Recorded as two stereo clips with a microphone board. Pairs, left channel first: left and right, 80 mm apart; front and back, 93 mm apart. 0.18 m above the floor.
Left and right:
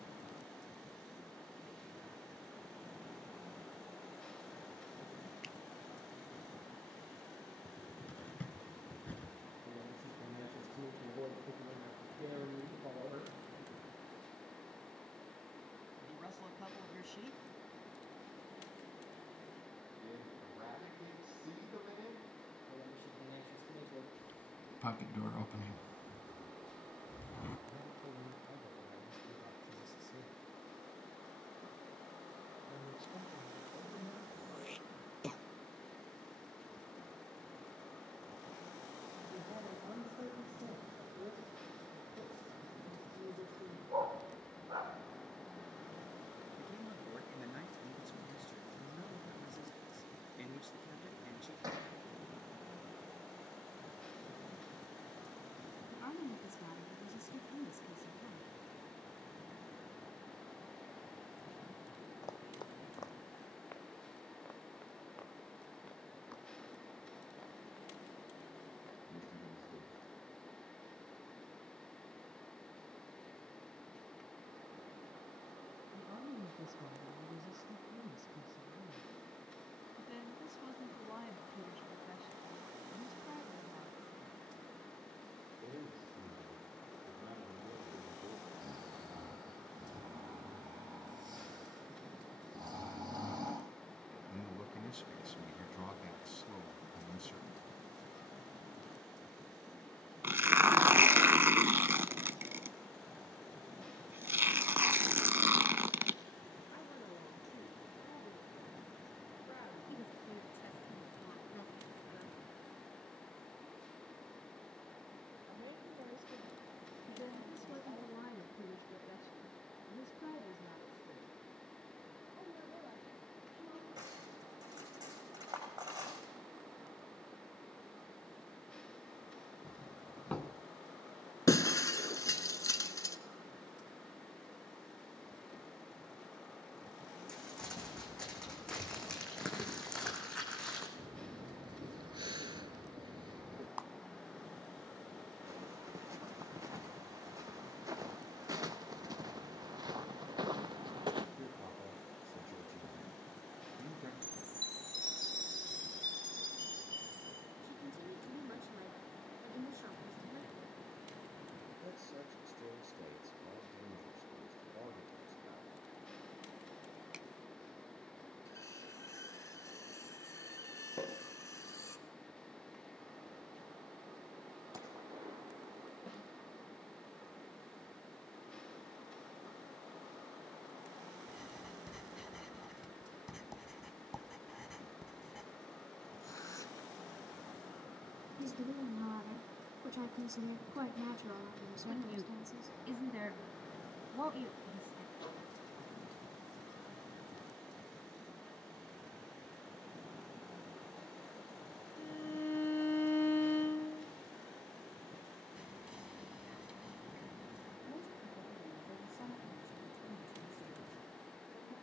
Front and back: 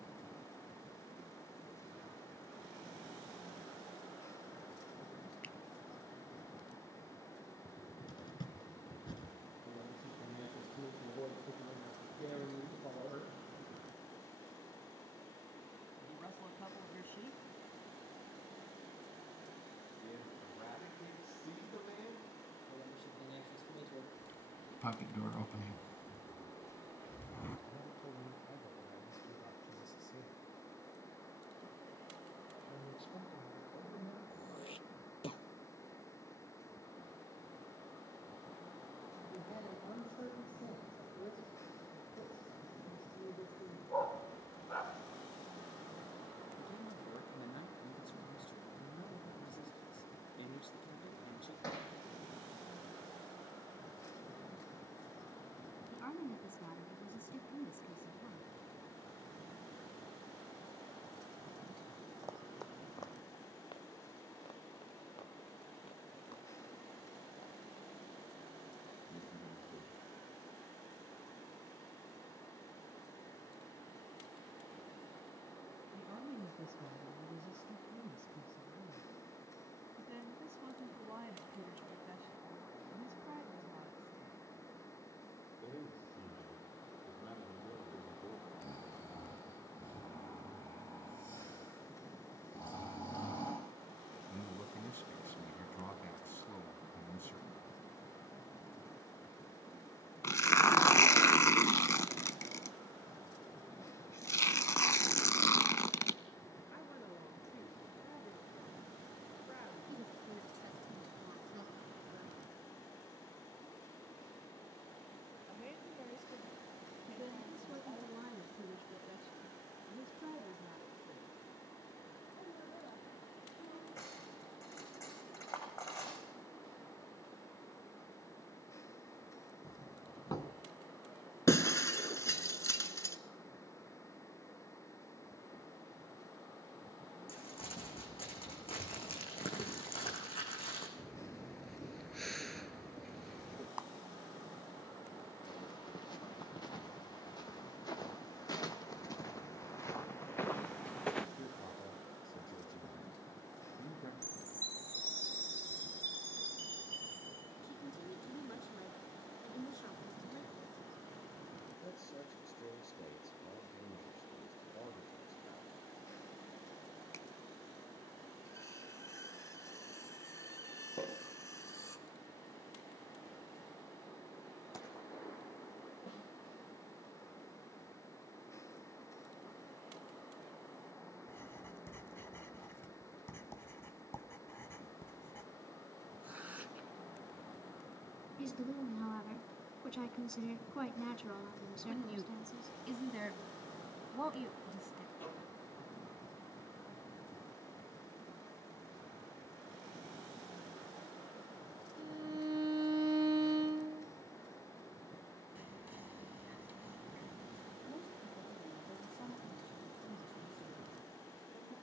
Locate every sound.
5.4 s a finger snap: 20° left, 0.8 m
7.7 s a cupboard door: 20° left, 2 m
9.7 s a man speaking: 40° right, 7 m
16.0 s a man speaking: straight ahead, 1.0 m
20.0 s a man speaking: 15° right, 8 m
22.7 s a man speaking: 25° left, 6 m
24.2 s a sliding door: 45° left, 0.6 m
27.7 s a man speaking: 50° right, 4.5 m
32.6 s a woman speaking: 10° left, 5.5 m
34.3 s throat clearing: 5° left, 0.9 m
39.3 s a woman speaking: 35° right, 8 m
43.9 s a dog barking: 60° right, 6.5 m
46.6 s a man speaking: 5° left, 3 m
51.6 s hammering: 50° right, 8.5 m
55.9 s a woman speaking: 60° left, 2 m
62.2 s running footsteps: 130° left, 0.6 m; by 70.1 s 10° left, 8.5 m
69.1 s a man speaking: 50° left, 3.5 m
75.9 s a woman speaking: 115° right, 2.5 m
80.0 s a woman speaking: 175° right, 1.0 m
85.6 s a man speaking: 70° right, 5 m
88.6 s snoring: 55° right, 7.5 m
94.3 s a man speaking: 20° left, 1.6 m
100.2 s tearing paper: 40° right, 0.6 m
106.7 s a woman speaking: 55° left, 3 m
109.9 s a woman speaking: 145° left, 2 m
115.5 s a woman speaking: 95° right, 3.5 m
117.1 s a woman speaking: 125° left, 2 m
122.4 s a woman speaking: 5° right, 5 m
124.0 s cutlery clinking: 55° right, 8.5 m
129.6 s a doorbell: 20° left, 2 m
131.5 s breaking glass: 55° left, 1.2 m
137.3 s crumpling: 10° left, 5 m
141.0 s breathing: 85° right, 0.6 m
143.8 s a clap: 125° right, 0.8 m
145.4 s footsteps: 40° right, 4 m; by 151.3 s 80° right, 1.1 m
151.4 s a man speaking: 40° right, 3.5 m
154.2 s a chime: 65° right, 6 m
157.6 s a woman speaking: 45° right, 3 m
161.8 s a man speaking: 50° right, 3 m
167.1 s a finger snap: 20° right, 0.9 m
168.4 s cutlery clinking: 50° left, 1.5 m
171.0 s a pop: 30° left, 7 m
174.7 s a gunshot: 50° right, 4 m
176.1 s a snare drum: 10° left, 6 m
181.3 s writing: 15° right, 1.3 m
186.2 s tearing paper: 115° left, 1.7 m
188.4 s a woman speaking: 80° right, 1.7 m
191.9 s a woman speaking: 100° right, 1.0 m
195.2 s a microwave: 70° left, 5 m
202.0 s a violin: 145° left, 0.5 m
205.6 s whispering: 145° right, 1.0 m
207.9 s a woman speaking: 40° left, 6 m